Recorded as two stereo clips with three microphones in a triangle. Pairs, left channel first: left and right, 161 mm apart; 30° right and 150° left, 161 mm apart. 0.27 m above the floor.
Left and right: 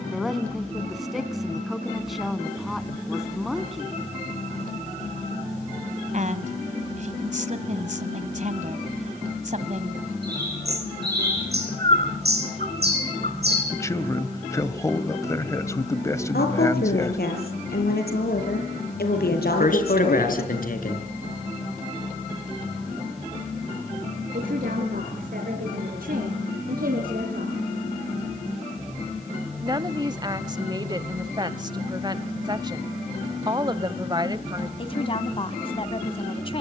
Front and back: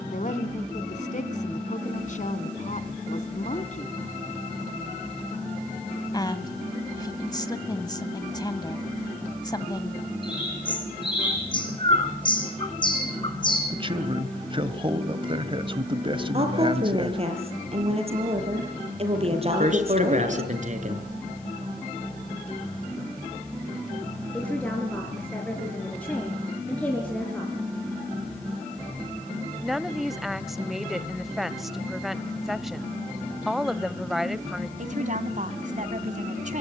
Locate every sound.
0.1 s a woman speaking: straight ahead, 2 m
6.1 s a woman speaking: 85° right, 1.6 m
10.2 s a bird: 90° right, 4 m
13.7 s a man speaking: 145° left, 1.6 m
16.3 s a woman speaking: 100° left, 7.5 m
19.4 s a man speaking: 115° left, 5 m
24.3 s a woman speaking: 110° right, 4.5 m
29.6 s a woman speaking: 125° right, 1.0 m
34.8 s a woman speaking: 135° left, 1.9 m